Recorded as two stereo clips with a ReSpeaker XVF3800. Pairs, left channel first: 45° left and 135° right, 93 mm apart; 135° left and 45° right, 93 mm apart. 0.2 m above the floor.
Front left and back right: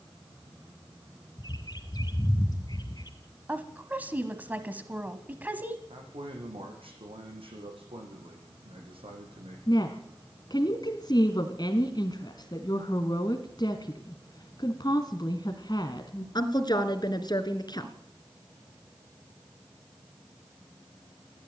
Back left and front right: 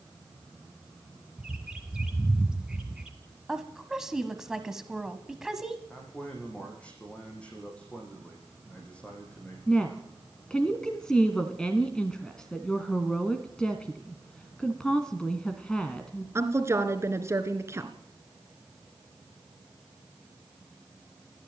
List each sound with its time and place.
1.4 s a bird: 35° left, 2 m
3.5 s a woman speaking: 120° right, 1.3 m
5.9 s a man speaking: 145° right, 7.5 m
9.7 s a woman speaking: 55° left, 1.5 m
16.4 s a woman speaking: 15° left, 2.5 m